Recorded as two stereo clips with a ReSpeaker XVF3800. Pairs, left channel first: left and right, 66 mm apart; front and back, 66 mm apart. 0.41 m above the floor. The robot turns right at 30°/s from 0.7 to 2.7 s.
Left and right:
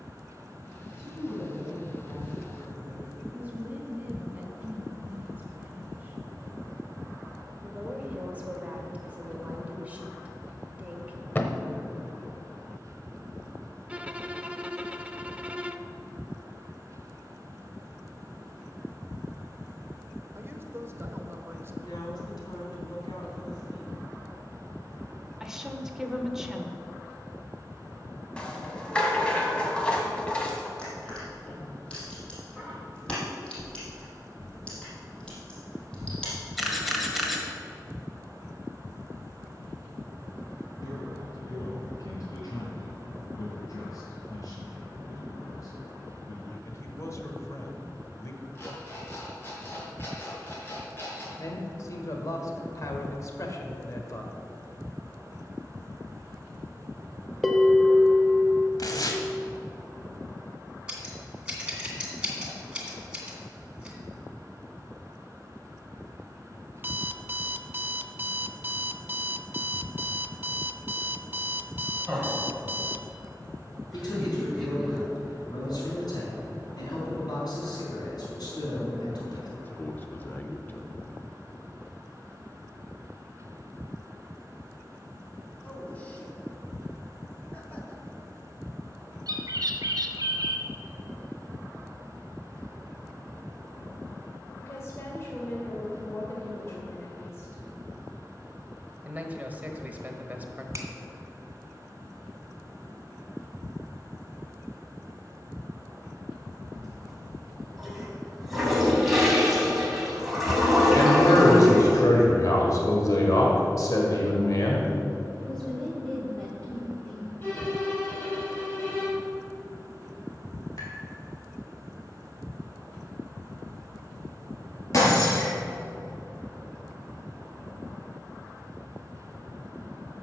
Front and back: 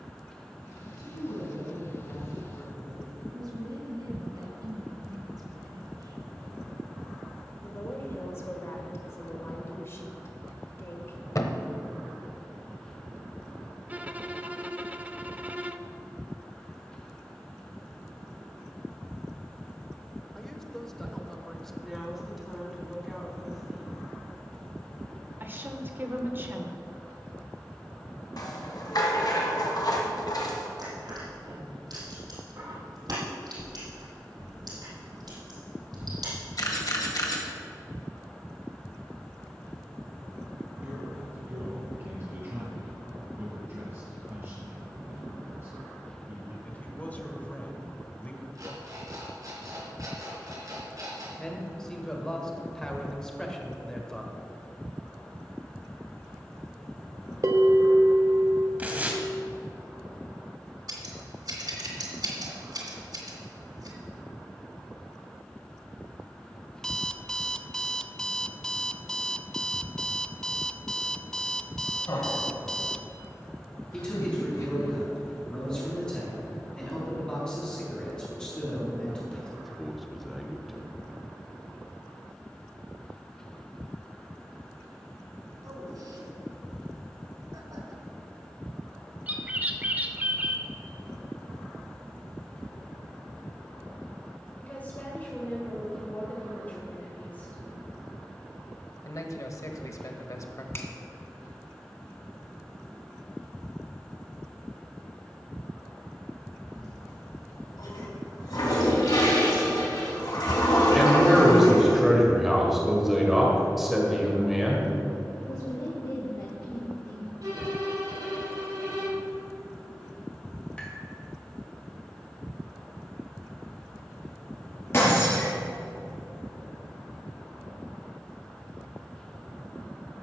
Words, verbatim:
Lower hills were wrapped in the white ocean, dank. I use those dial numbers. Now is the time to look out closely. I shan't give him a chance. Men seem to have lost the power of expression from their father. He took it from the oil lamp, rose from the table, and opened a box of cigarettes which stood on the mantelpiece. Of course, was angered too. Because Spanish women were worth more than English women, at least. In nineteen oh six, we spent the best part. And where is this treasure house, O Zadok? Said the young man. It was within nineteen fifteen.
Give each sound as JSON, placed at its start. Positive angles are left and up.
{"t": 0.9, "sound": "a woman speaking", "azimuth_deg": -20, "distance_m": 4.0}
{"t": 3.2, "sound": "a woman speaking", "azimuth_deg": -155, "distance_m": 2.5}
{"t": 7.6, "sound": "a woman speaking", "azimuth_deg": -30, "distance_m": 1.7}
{"t": 11.3, "sound": "a thud", "azimuth_deg": 30, "distance_m": 0.9}
{"t": 13.9, "sound": "a violin", "azimuth_deg": -130, "distance_m": 0.6}
{"t": 20.4, "sound": "a woman speaking", "azimuth_deg": -80, "distance_m": 1.0}
{"t": 21.8, "sound": "a woman speaking", "azimuth_deg": 90, "distance_m": 3.0}
{"t": 25.4, "sound": "a woman speaking", "azimuth_deg": -160, "distance_m": 1.2}
{"t": 28.4, "sound": "a rattle", "azimuth_deg": 15, "distance_m": 1.8}
{"t": 30.8, "sound": "crushing", "azimuth_deg": 170, "distance_m": 4.5}
{"t": 36.6, "sound": "a camera shutter", "azimuth_deg": 0, "distance_m": 1.9}
{"t": 40.8, "sound": "a man speaking", "azimuth_deg": 130, "distance_m": 3.5}
{"t": 46.6, "sound": "a man speaking", "azimuth_deg": 60, "distance_m": 1.5}
{"t": 48.5, "sound": "an alarm clock", "azimuth_deg": 150, "distance_m": 3.5}
{"t": 51.4, "sound": "a man speaking", "azimuth_deg": 75, "distance_m": 1.7}
{"t": 57.4, "sound": "a bell", "azimuth_deg": -175, "distance_m": 1.1}
{"t": 58.8, "sound": "tearing paper", "azimuth_deg": 115, "distance_m": 1.5}
{"t": 60.9, "sound": "scissors", "azimuth_deg": -165, "distance_m": 2.5}
{"t": 66.8, "sound": "an alarm clock", "azimuth_deg": -75, "distance_m": 0.6}
{"t": 72.1, "sound": "laughter", "azimuth_deg": 0, "distance_m": 2.5}
{"t": 73.9, "sound": "a man speaking", "azimuth_deg": 75, "distance_m": 4.0}
{"t": 79.6, "sound": "a man speaking", "azimuth_deg": 85, "distance_m": 0.8}
{"t": 85.6, "sound": "a man speaking", "azimuth_deg": 160, "distance_m": 3.0}
{"t": 89.3, "sound": "a bird", "azimuth_deg": -110, "distance_m": 1.0}
{"t": 94.6, "sound": "a woman speaking", "azimuth_deg": 55, "distance_m": 1.8}
{"t": 99.0, "sound": "a man speaking", "azimuth_deg": -30, "distance_m": 1.5}
{"t": 100.7, "sound": "a finger snap", "azimuth_deg": -45, "distance_m": 1.5}
{"t": 106.7, "sound": "a toilet flushing", "azimuth_deg": -5, "distance_m": 3.5}
{"t": 111.0, "sound": "a man speaking", "azimuth_deg": 95, "distance_m": 2.0}
{"t": 115.4, "sound": "a woman speaking", "azimuth_deg": 15, "distance_m": 2.0}
{"t": 117.4, "sound": "a violin", "azimuth_deg": 150, "distance_m": 4.0}
{"t": 120.8, "sound": "tapping", "azimuth_deg": 70, "distance_m": 2.5}
{"t": 124.9, "sound": "breaking glass", "azimuth_deg": 50, "distance_m": 4.5}